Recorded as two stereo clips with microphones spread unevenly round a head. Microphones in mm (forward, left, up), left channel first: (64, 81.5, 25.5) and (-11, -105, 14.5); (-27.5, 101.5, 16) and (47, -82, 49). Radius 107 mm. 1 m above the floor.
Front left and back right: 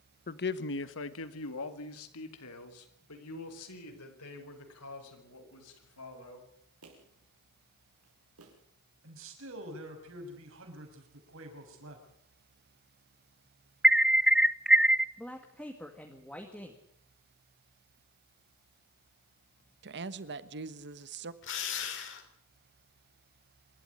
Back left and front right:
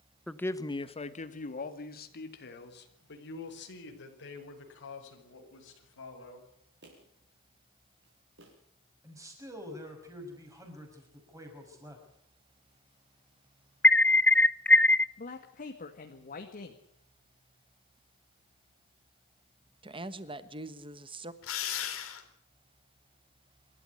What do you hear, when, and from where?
0.3 s a man speaking: 30° left, 1.2 m; by 6.5 s 90° left, 7.5 m
6.8 s footsteps: 110° right, 6.5 m; by 8.6 s 100° right, 7 m
9.0 s a man speaking: 145° right, 6 m
13.8 s an alarm: 170° left, 0.7 m
15.2 s a man speaking: 155° left, 1.8 m
19.8 s a woman speaking: 135° right, 1.3 m
21.4 s a drill: 105° left, 3.5 m